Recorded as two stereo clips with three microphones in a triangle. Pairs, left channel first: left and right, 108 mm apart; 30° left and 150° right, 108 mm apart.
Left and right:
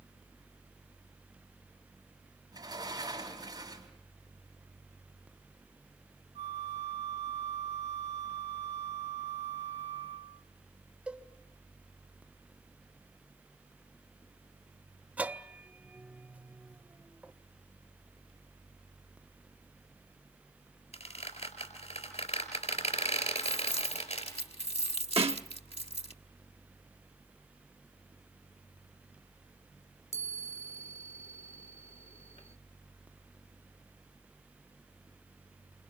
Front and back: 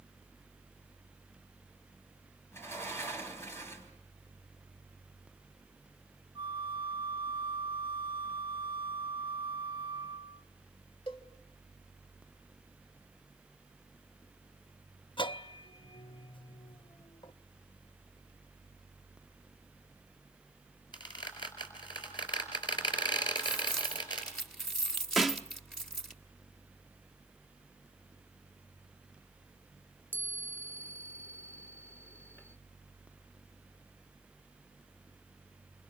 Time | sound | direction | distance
2.5 | a sliding door | 40° right | 3.5 m
6.3 | a flute | 105° right | 0.6 m
11.1 | a cowbell | 10° right | 2.5 m
15.2 | a bell | 15° right | 0.6 m
20.9 | a squeak | 75° left | 4 m
23.4 | keys jangling | 115° left | 1.2 m
25.2 | a snare drum | 60° right | 0.9 m
30.1 | a chime | 100° left | 0.8 m